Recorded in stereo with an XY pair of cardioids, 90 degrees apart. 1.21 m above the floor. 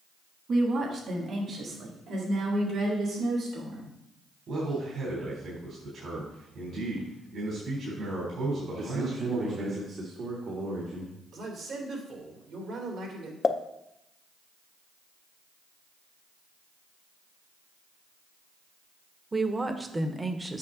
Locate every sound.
0.5 s a woman speaking: 50° right, 2.5 m; by 3.9 s 80° right, 5 m
4.5 s a man speaking: 60° right, 3.5 m
8.8 s a man speaking: 60° right, 1.8 m
11.3 s a man speaking: 65° right, 3 m
13.4 s a pop: 35° left, 0.6 m
19.3 s a woman speaking: 20° right, 1.0 m